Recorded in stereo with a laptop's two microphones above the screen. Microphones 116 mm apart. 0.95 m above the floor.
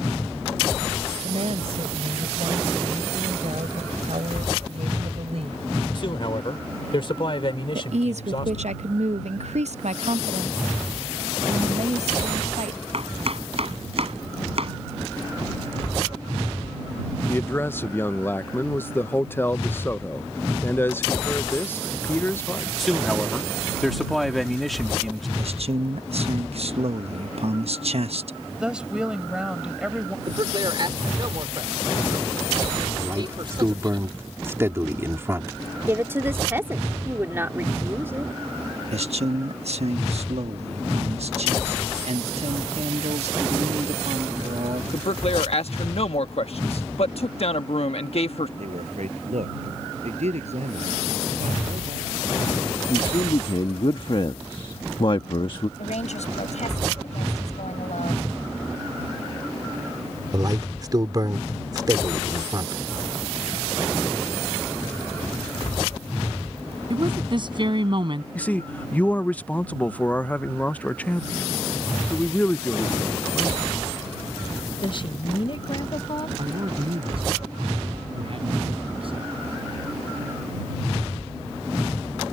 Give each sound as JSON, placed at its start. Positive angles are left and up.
{"t": 1.2, "sound": "a woman speaking", "side_deg": -65}
{"t": 6.0, "sound": "a man speaking", "side_deg": 50}
{"t": 7.8, "sound": "a woman speaking", "side_deg": -75}
{"t": 12.9, "sound": "chopping", "side_deg": -60}
{"t": 17.3, "sound": "a man speaking", "side_deg": 20}
{"t": 22.8, "sound": "a man speaking", "side_deg": 0}
{"t": 25.4, "sound": "a man speaking", "side_deg": -60}
{"t": 28.6, "sound": "a woman speaking", "side_deg": -10}
{"t": 30.3, "sound": "a man speaking", "side_deg": -45}
{"t": 33.0, "sound": "a man speaking", "side_deg": -20}
{"t": 35.9, "sound": "a woman speaking", "side_deg": -20}
{"t": 38.9, "sound": "a man speaking", "side_deg": -65}
{"t": 44.9, "sound": "a man speaking", "side_deg": 60}
{"t": 48.6, "sound": "a man speaking", "side_deg": -75}
{"t": 52.9, "sound": "a man speaking", "side_deg": 45}
{"t": 55.8, "sound": "a woman speaking", "side_deg": 85}
{"t": 60.3, "sound": "a man speaking", "side_deg": -35}
{"t": 66.9, "sound": "a woman speaking", "side_deg": -45}
{"t": 68.3, "sound": "a man speaking", "side_deg": 10}
{"t": 74.8, "sound": "a woman speaking", "side_deg": 45}
{"t": 76.4, "sound": "a man speaking", "side_deg": -50}